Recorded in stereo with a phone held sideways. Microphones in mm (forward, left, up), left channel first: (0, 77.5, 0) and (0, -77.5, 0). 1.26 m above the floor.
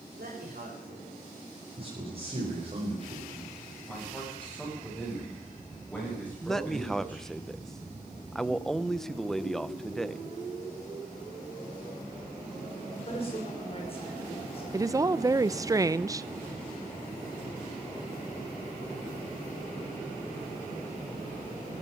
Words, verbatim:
何がある？ This was a serious undertaking. My heart sunk within me when it is. Let me, however, say this: I will only see the lady off today. It is all very strange.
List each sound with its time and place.
0.1 s a man speaking: 85° right, 6.5 m
1.8 s a man speaking: 40° right (ahead or behind), 4.5 m
3.9 s a man speaking: 10° left (ahead or behind), 8.5 m
6.4 s a man speaking: centre (ahead or behind), 0.7 m
13.1 s a woman speaking: 40° left (ahead or behind), 5 m
14.7 s a woman speaking: 20° right (ahead or behind), 0.5 m